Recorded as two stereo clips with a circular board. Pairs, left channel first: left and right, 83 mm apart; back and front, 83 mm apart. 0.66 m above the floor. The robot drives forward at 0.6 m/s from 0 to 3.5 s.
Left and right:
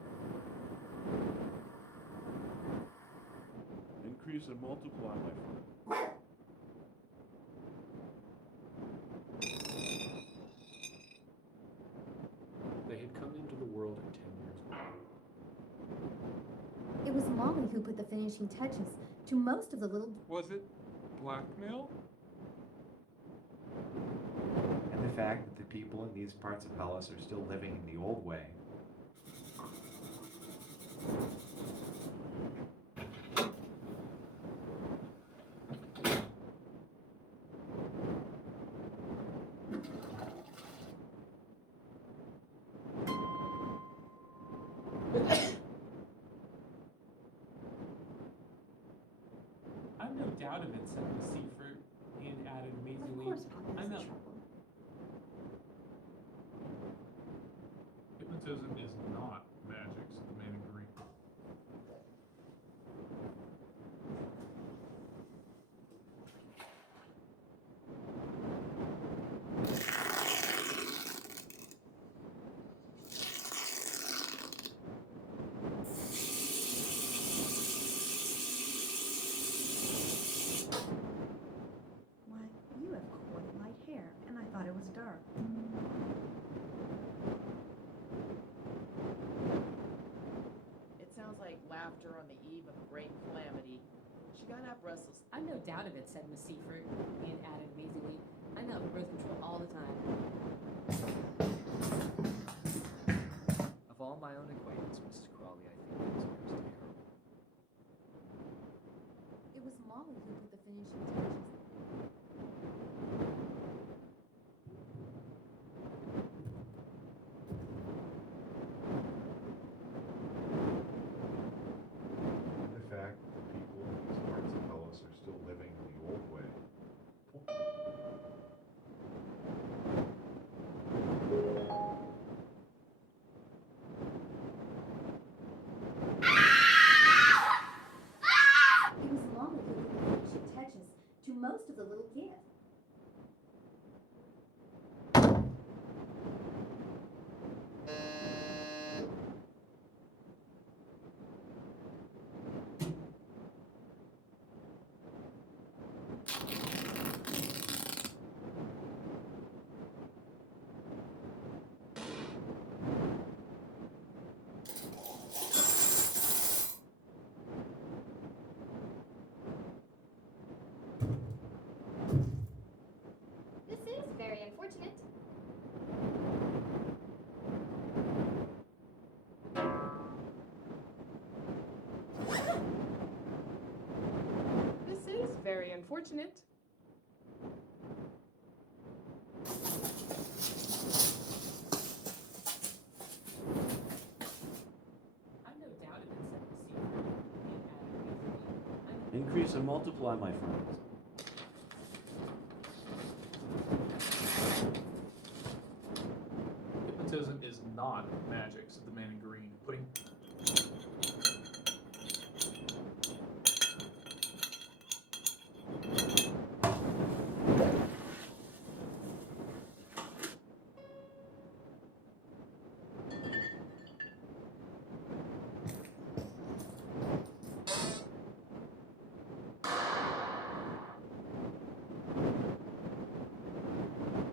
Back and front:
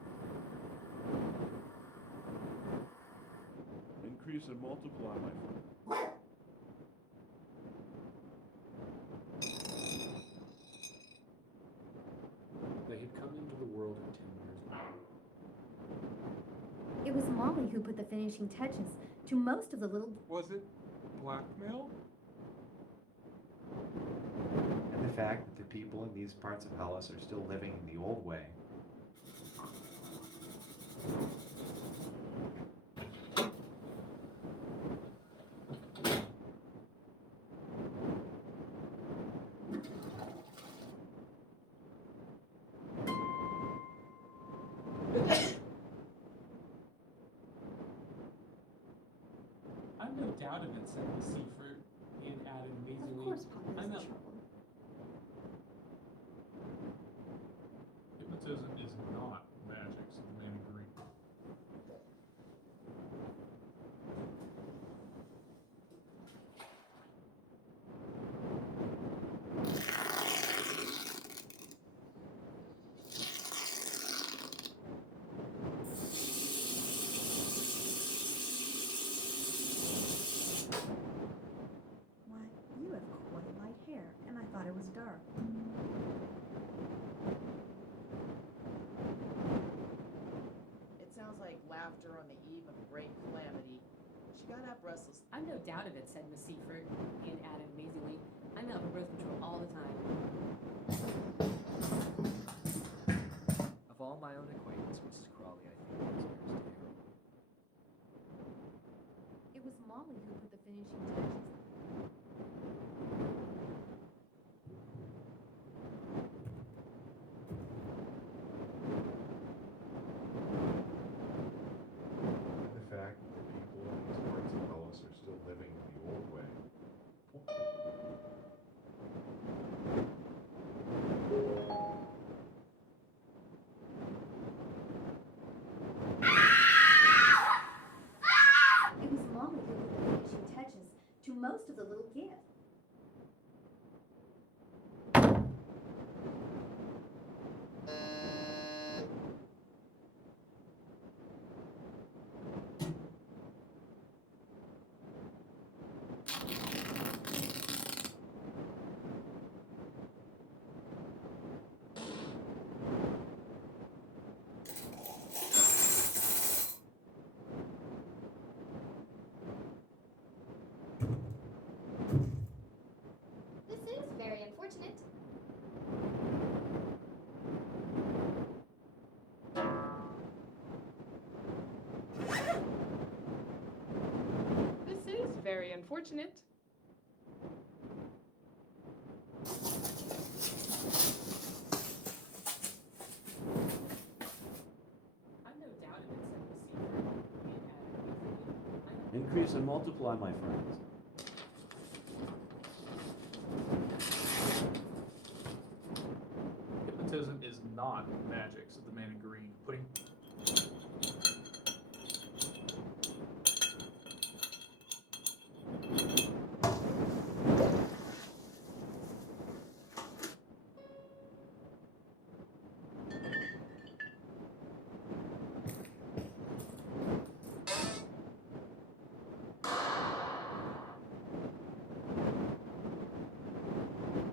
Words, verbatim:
Increase and multiply, my friend. They had come into the world ten years ago. It was Molly who put the finishing touches to most of the little... Was it blackmail? And the fact that the people in these parts of Hellas are still living in the old way. I've no doubt of it, said the sea fruit, and added amazingly. Of course, Polly was in trouble. Hypnotism is not magic, said the man in green. And I thought it was dark. It sounds like laughter on the eve of a great calamity. She got up restless. I've no doubt of it, said Miss Seafruit, and added amazingly, I'm out for birth control all the time. Of all my own acquaintance, Missus Crawley, I think was nearest to heroin. It was Molly who put the finishing touches. Still living in the old way. It was Molly who put the finishing touches to most of the little gifts. Unfortunate. This is very unfortunate. I've no doubt of it, said the secret. Increase and multiply, my friends. Hypnotism is not magic, said the man in green, putting...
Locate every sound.
4.0 s a man speaking: 135° left, 0.8 m
5.9 s a dog barking: 20° right, 2 m
9.4 s a dropped coin: 160° left, 0.7 m
12.9 s a man speaking: 5° right, 1.5 m
14.7 s a clunk: straight behind, 3.5 m
17.1 s a woman speaking: 65° right, 1.0 m
20.3 s a man speaking: 10° left, 0.9 m
24.9 s a man speaking: 35° right, 1.6 m
29.1 s cutlery clinking: 150° right, 3 m
33.0 s a door slam: 165° right, 5 m
39.7 s a toilet flushing: 15° right, 1.2 m
43.1 s a guitar: 140° right, 3 m
45.1 s a sneeze: 135° left, 1.2 m
50.0 s a man speaking: 25° right, 2.5 m
53.0 s a woman speaking: 165° left, 2 m
58.2 s a man speaking: 165° left, 3 m
61.0 s dishes clattering: 145° right, 4 m
66.3 s a splash: 160° right, 4.5 m
69.6 s tearing paper: 145° left, 0.6 m
75.8 s a running tap: straight behind, 4 m
80.7 s a snare drum: 125° right, 2.5 m
82.3 s a woman speaking: 30° right, 0.8 m
85.4 s dishes clattering: 155° right, 2.5 m
91.0 s a woman speaking: 150° left, 0.7 m
95.3 s a man speaking: 130° right, 0.9 m
100.9 s footsteps: 170° right, 3 m; by 103.7 s 165° right, 1.4 m
103.9 s a man speaking: 140° left, 0.6 m
109.5 s a woman speaking: 75° right, 0.8 m
114.7 s tapping: 155° right, 2.5 m
116.5 s a thud: 115° right, 0.6 m
122.6 s a man speaking: 165° right, 4.5 m
127.5 s a piano: 165° right, 1.1 m
131.3 s a ringtone: 145° left, 1.0 m
136.2 s a scream: 175° left, 0.8 m
139.0 s a woman speaking: 100° right, 1.5 m
145.1 s a door slam: 70° left, 0.5 m
147.9 s a buzzer: 170° right, 4 m
152.8 s a thud: 140° right, 5.5 m
156.3 s tearing paper: 135° left, 0.8 m
162.0 s an explosion: 170° right, 0.8 m
164.7 s a dropped coin: 125° right, 3 m
171.0 s a thud: 125° right, 1.3 m
173.7 s a woman speaking: 30° right, 2.5 m
179.6 s a snare drum: 160° right, 4.5 m
182.1 s a zipper: 100° left, 1.1 m
184.9 s a woman speaking: 115° left, 0.8 m
189.4 s running footsteps: 15° right, 1.5 m; by 194.7 s 135° right, 3.5 m
195.4 s a man speaking: 135° right, 3.5 m
199.1 s a man speaking: 140° right, 1.1 m
201.2 s tearing paper: 135° right, 1.3 m
205.4 s a drawer: 70° left, 0.9 m
206.9 s a man speaking: 45° left, 1.5 m
209.9 s a rattle: 175° right, 0.8 m
216.6 s dishes clattering: 150° right, 0.5 m
220.8 s a piano: 170° right, 2.0 m
223.1 s a clink: 85° right, 1.4 m
225.7 s footsteps: 155° right, 0.6 m; by 227.6 s 110° right, 2.0 m
227.7 s a cupboard door: 80° right, 2 m
229.6 s a clap: 135° right, 4 m